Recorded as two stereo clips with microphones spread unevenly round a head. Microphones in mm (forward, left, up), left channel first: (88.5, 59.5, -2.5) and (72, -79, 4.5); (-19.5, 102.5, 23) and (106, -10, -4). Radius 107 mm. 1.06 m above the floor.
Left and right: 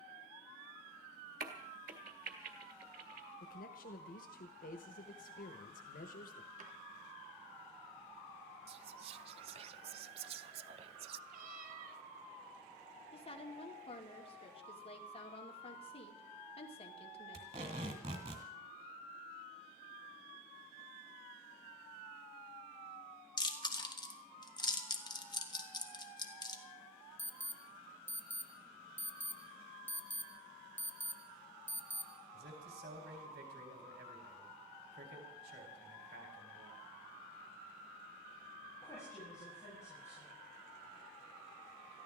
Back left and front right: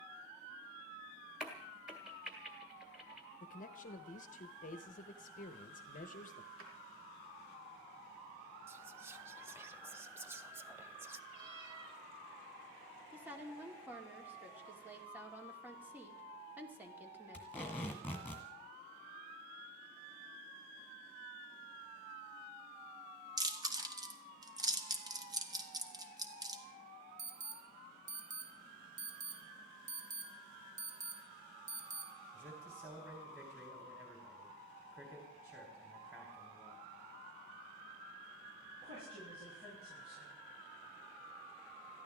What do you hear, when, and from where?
1.4 s a crack: 130° right, 1.5 m
3.4 s a man speaking: 95° left, 1.2 m
6.6 s a drawer: 75° right, 3.5 m
8.7 s whispering: 100° right, 0.5 m
11.3 s a cat meowing: 85° right, 1.6 m
13.1 s a woman speaking: 40° left, 2.5 m
17.3 s tape being pulled: 145° right, 1.7 m
23.4 s chewing: 25° left, 2 m
27.2 s an alarm: 5° left, 1.6 m
32.3 s a man speaking: 120° right, 4 m
38.6 s a woman speaking: 15° left, 8 m